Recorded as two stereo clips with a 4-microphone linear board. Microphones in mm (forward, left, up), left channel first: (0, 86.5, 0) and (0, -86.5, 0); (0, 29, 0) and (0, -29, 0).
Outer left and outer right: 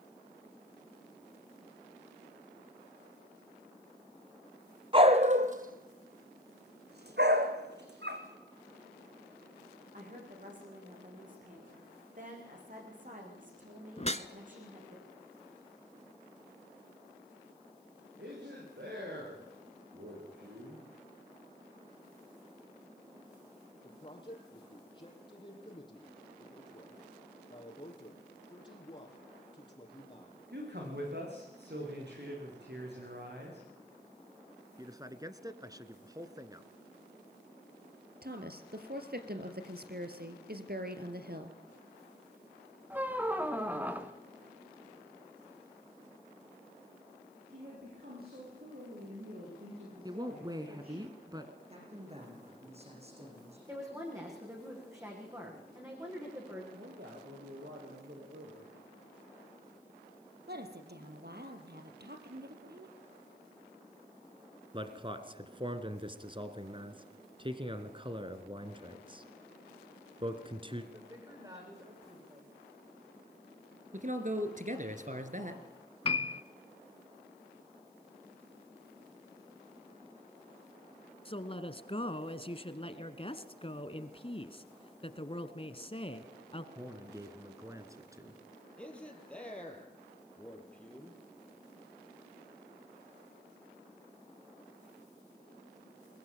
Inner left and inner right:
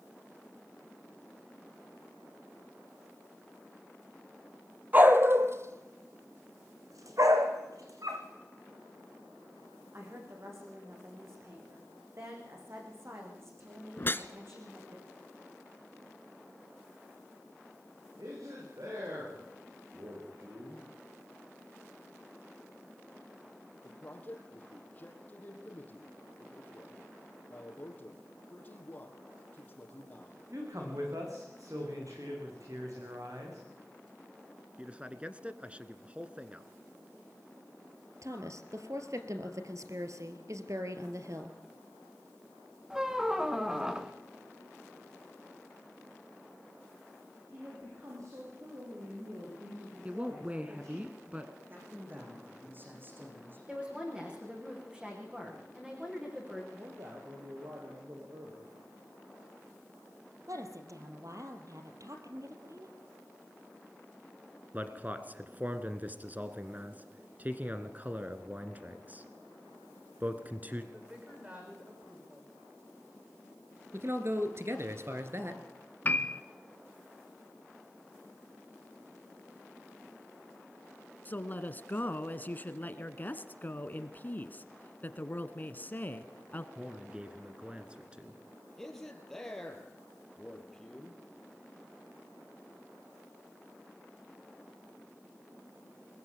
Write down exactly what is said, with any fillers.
I heard the rustling of the newspaper. Then a sudden silence told me the attention had been. Is it there? The project was rejected in limited by a vote of thirty-one to twenty-nine. You come with us, Sylvie entreated with tears in her eyes. If you decide against it, I shall give the whole thing up. Thomas, the fourth victim of the conspiracy, is buried on the hill. You have become so thoroughly inured. It won't weigh heavy, but... There was one nest with a roof of shaggy bark, and I wondered if the birds would go. Let us sit down a while and have a talk and get a food. Blood clots had formed in this dissolving mass, taking on the color of wine dregs. Both contu- The vicar nodded approval. We can all go together as far as that. So let us go, as you should let your guests go in peace, that the world may say. Alhorn gave him a glance or two. Is it there, Lord Pugh?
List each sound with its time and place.
4.9 s a dog barking: 30° right (ahead or behind), 1.4 m; by 8.2 s 80° right, 4 m
9.9 s a woman speaking: 50° right (ahead or behind), 9 m
14.0 s a whoosh: 40° left (ahead or behind), 0.9 m
18.2 s a man speaking: 80° right, 10 m
23.8 s a man speaking: 25° left (ahead or behind), 4.5 m
30.5 s a man speaking: 75° right (ahead or behind), 9.5 m
34.8 s a man speaking: 20° right (ahead or behind), 1.3 m
38.2 s a woman speaking: 65° right (ahead or behind), 2.5 m
42.9 s a squeak: 10° right (ahead or behind), 2 m
47.5 s a woman speaking: 60° right (ahead or behind), 8 m
50.0 s a woman speaking: 25° right (ahead or behind), 1.5 m
51.7 s a man speaking: 35° right (ahead or behind), 9 m
53.7 s a woman speaking: 20° right (ahead or behind), 7.5 m
56.7 s a man speaking: 65° right (ahead or behind), 4.5 m
60.5 s a woman speaking: 70° right (ahead or behind), 3 m
64.7 s a man speaking: 30° right (ahead or behind), 1.8 m
70.9 s a woman speaking: 20° right (ahead or behind), 9.5 m
73.9 s a man speaking: 45° right (ahead or behind), 2.5 m
76.0 s a piano: 35° left (ahead or behind), 0.7 m
81.2 s a woman speaking: 35° left (ahead or behind), 1.3 m
86.8 s a man speaking: 20° right (ahead or behind), 2 m
88.8 s a man speaking: 5° left (ahead or behind), 4 m